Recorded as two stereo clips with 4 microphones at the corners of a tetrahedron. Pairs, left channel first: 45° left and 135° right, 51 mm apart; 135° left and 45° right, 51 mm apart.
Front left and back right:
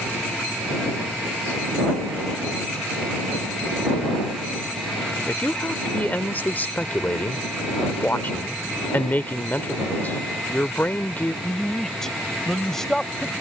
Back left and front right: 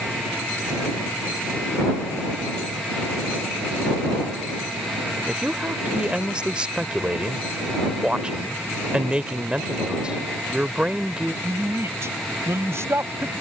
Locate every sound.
5.3 s a woman speaking: 15° left
11.4 s a woman speaking: 35° right